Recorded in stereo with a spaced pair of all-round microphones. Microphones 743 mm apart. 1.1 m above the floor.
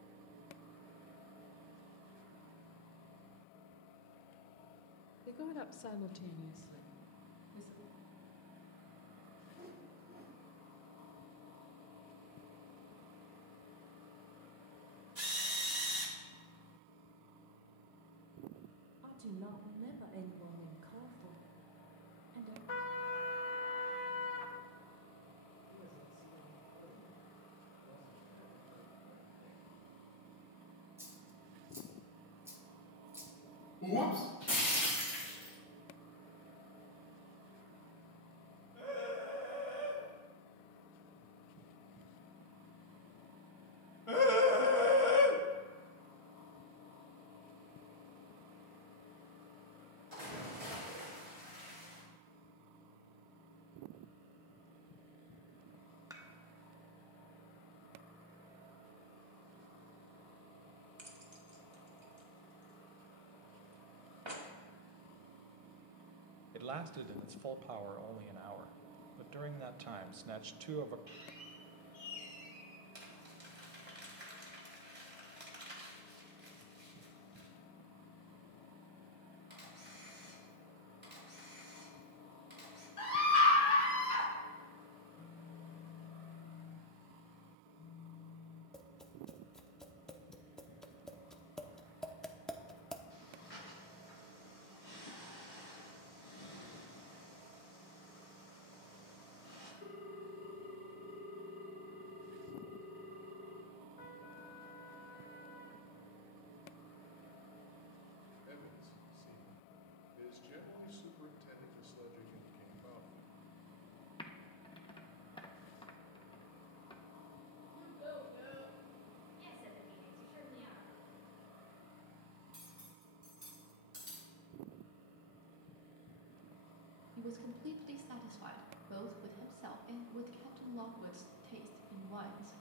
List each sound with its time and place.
5.3 s a woman speaking: 75° left (ahead or behind), 0.8 m; by 7.8 s 20° left (ahead or behind), 1.7 m
9.6 s a whoosh: 15° right (ahead or behind), 0.7 m
15.2 s a drill: 60° right (ahead or behind), 2 m
19.0 s a woman speaking: 70° right (ahead or behind), 1.2 m
22.7 s a trumpet: 50° left (ahead or behind), 1.9 m
25.7 s a man speaking: 85° left, 2.5 m
31.0 s a dropped coin: 5° right (ahead or behind), 1.6 m
33.8 s breaking glass: 20° left (ahead or behind), 5.5 m
38.8 s a scream: 55° right (ahead or behind), 3 m
44.1 s a scream: 45° left (ahead or behind), 1.9 m
50.1 s a splash: 50° right (ahead or behind), 5.5 m
56.1 s dishes clattering: 5° right (ahead or behind), 0.9 m
61.0 s keys jangling: 35° right (ahead or behind), 1.8 m
66.5 s a man speaking: 50° right (ahead or behind), 0.6 m
71.1 s a squeak: 40° right (ahead or behind), 5 m
73.0 s crumpling: 70° right (ahead or behind), 2.5 m
79.5 s a camera shutter: 15° right (ahead or behind), 4.5 m
83.0 s a scream: 70° left (ahead or behind), 4 m
85.1 s a phone buzzing: 50° left (ahead or behind), 1.4 m
88.7 s tapping: centre (ahead or behind), 0.7 m
93.1 s breathing: 45° left (ahead or behind), 6 m
99.8 s a ringtone: 70° left (ahead or behind), 1.6 m
104.0 s a trumpet: 50° left (ahead or behind), 1.6 m
108.5 s a man speaking: 55° left (ahead or behind), 1.4 m
114.2 s typing on a keyboard: 5° left (ahead or behind), 0.7 m
117.7 s a child speaking: 40° left (ahead or behind), 1.0 m
119.4 s a woman speaking: 80° left, 5 m
122.5 s cutlery clinking: 70° right (ahead or behind), 5 m
127.2 s a woman speaking: 35° right (ahead or behind), 1.5 m